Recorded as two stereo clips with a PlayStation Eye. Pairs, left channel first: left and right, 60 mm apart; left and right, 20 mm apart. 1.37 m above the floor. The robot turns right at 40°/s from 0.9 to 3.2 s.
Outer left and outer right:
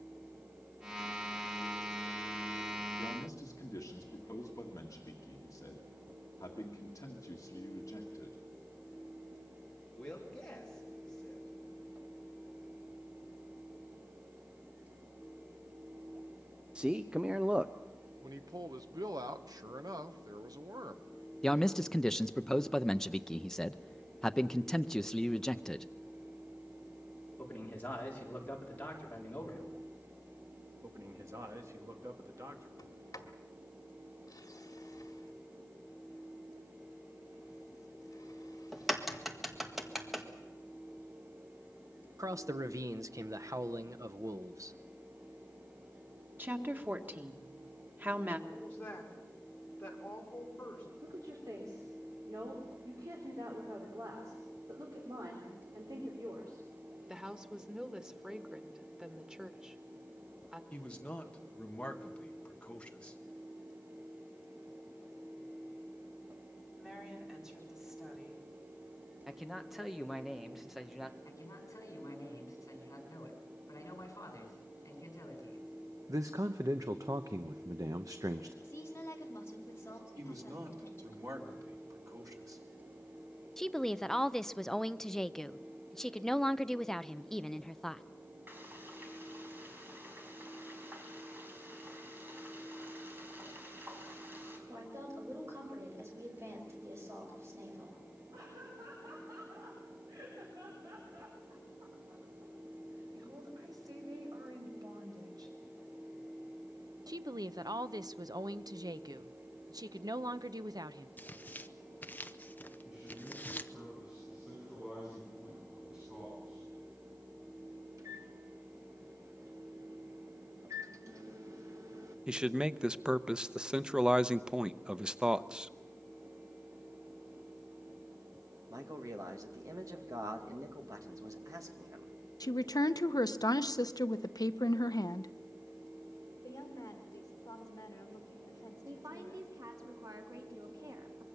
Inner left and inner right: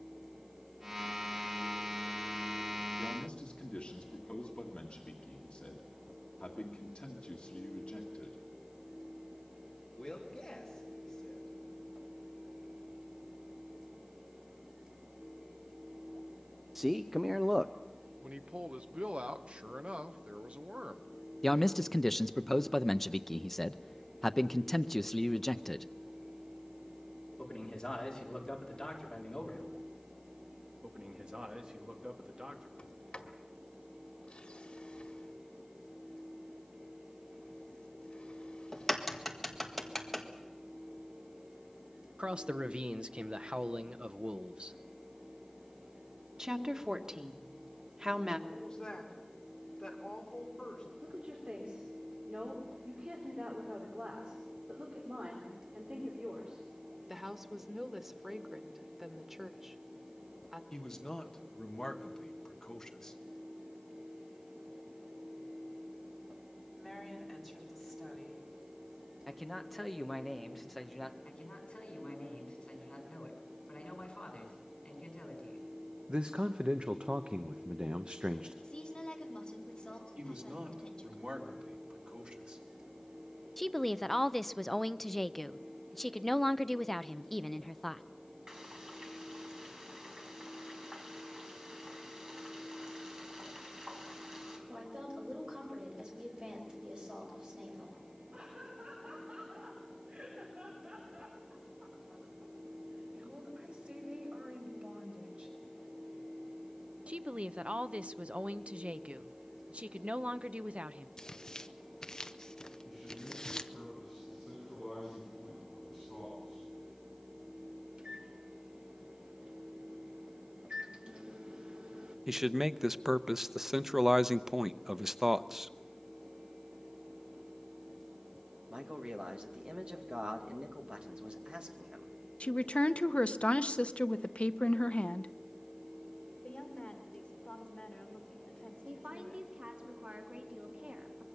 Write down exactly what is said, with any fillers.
The armistice conditions proposed by Mensheviki, he said, have been contemptuously rejected. We'll guess, he said. See, come here and look. When he pulled his bill out, sure enough, there was a worm. The armistice conditions proposed by the Mensheviki, he said, have been contemptuously rejected. Opening his eyes, he looked up at the doctor bending over him. Opening his eyes, he looked up at the doctor. Across the ravines came the howling of wolves. Chapter fourteen. How Matt... What was that? That awful burst. Look at your face. No, you can't do that without a glass. But look at mine, and think of yours. The house was no less fragrant than the church. At he was not remarkably precocious. Marion entered the study. I cannot tell you my name since I do not... I cannot tell you my name since I do not know it. But I know my father's, and you know it. This confidential talking with Madame Strange. He was not remarkably precocious. She believed that all this was owing to Jegu, and she could no longer do without him, even in her thought. So I felt a little comforted as we advanced the assault of Snakeville. Behold, I say they are in bondage. She believed that all this was owing to Jegu. She could no longer do without him. He should make this purpose the centralizing point of his thoughts. Michael realized that the image of God in nickel buttons was asking him. She returned to her astonished sister with the paper in her hand. The young man had a soft manner of looking at him. They find these cats require a great deal of care.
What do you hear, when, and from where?
3.0 s a man speaking: 70° left (ahead or behind), 2 m; by 8.4 s 60° left (ahead or behind), 2 m
10.0 s a man speaking: 15° left (ahead or behind), 3 m
16.8 s a man speaking: 15° right (ahead or behind), 0.5 m
18.2 s a man speaking: 75° right (ahead or behind), 1.3 m
21.4 s a man speaking: 10° left (ahead or behind), 0.6 m
27.4 s a man speaking: 25° left (ahead or behind), 4.5 m
30.8 s a man speaking: 50° right (ahead or behind), 2.5 m
32.8 s a sliding door: 70° left (ahead or behind), 1.9 m
38.7 s a crack: centre (ahead or behind), 1.8 m
42.2 s a man speaking: 55° right (ahead or behind), 0.9 m
46.4 s a woman speaking: 30° right (ahead or behind), 1.6 m
48.5 s a woman speaking: 25° left (ahead or behind), 4.5 m
51.0 s a woman speaking: 75° right (ahead or behind), 3.5 m
57.1 s a woman speaking: 10° right (ahead or behind), 1.4 m
60.7 s a man speaking: 20° left (ahead or behind), 1.9 m
66.8 s a woman speaking: 10° right (ahead or behind), 4.5 m
69.3 s a man speaking: centre (ahead or behind), 1.4 m
71.2 s a man speaking: 55° left (ahead or behind), 6.5 m
76.1 s a man speaking: 60° right (ahead or behind), 0.8 m
78.6 s a woman speaking: 40° left (ahead or behind), 3.5 m
80.2 s a man speaking: 60° right (ahead or behind), 3.5 m
83.6 s a woman speaking: 5° left (ahead or behind), 0.6 m
88.5 s frying: 30° right (ahead or behind), 4 m
94.7 s a woman speaking: 45° right (ahead or behind), 6 m
98.3 s laughter: 80° right, 4 m
103.1 s a woman speaking: 85° right, 5.5 m
107.1 s a woman speaking: 85° right, 0.8 m
111.2 s tearing paper: 30° left (ahead or behind), 0.8 m
112.8 s a man speaking: 10° right (ahead or behind), 10 m
118.0 s a microwave: 55° right (ahead or behind), 1.3 m
122.3 s a man speaking: 15° right (ahead or behind), 0.7 m
128.7 s a man speaking: 60° right (ahead or behind), 2.5 m
132.4 s a woman speaking: 85° left, 0.8 m
136.4 s a woman speaking: 80° left, 1.7 m
138.8 s a woman speaking: 70° right (ahead or behind), 2.5 m